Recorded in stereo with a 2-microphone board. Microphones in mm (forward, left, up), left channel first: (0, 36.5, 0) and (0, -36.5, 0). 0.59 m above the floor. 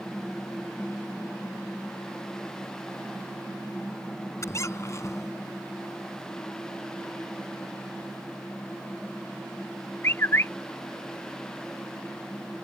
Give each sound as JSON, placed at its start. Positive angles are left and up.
{"t": 4.4, "sound": "a squeak", "side_deg": 45}
{"t": 10.0, "sound": "a bird", "side_deg": 35}